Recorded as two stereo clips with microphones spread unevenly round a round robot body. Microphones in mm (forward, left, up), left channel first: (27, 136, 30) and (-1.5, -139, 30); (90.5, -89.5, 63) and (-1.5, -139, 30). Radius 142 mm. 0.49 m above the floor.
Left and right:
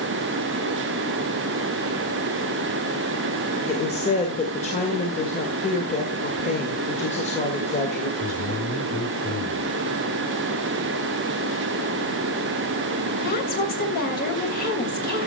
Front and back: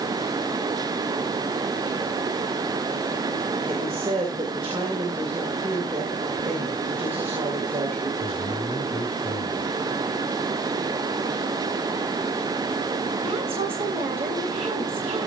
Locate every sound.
3.7 s a woman speaking: 145° left, 2.5 m
8.2 s a man speaking: 25° left, 6 m
13.2 s a woman speaking: 140° left, 3 m